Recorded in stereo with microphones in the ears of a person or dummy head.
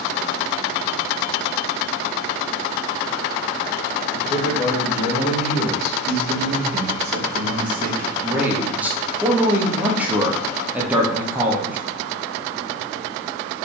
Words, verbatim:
Recorded low years is the movements of Lindsay Graves, formerly lecturer at Dartmouth College.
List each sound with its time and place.
4.1 s a man speaking: 70° left (ahead or behind), 3 m; by 6.0 s 50° left (ahead or behind), 2.5 m
6.0 s a man speaking: 60° right (ahead or behind), 2.5 m
8.2 s a man speaking: 10° right (ahead or behind), 1.1 m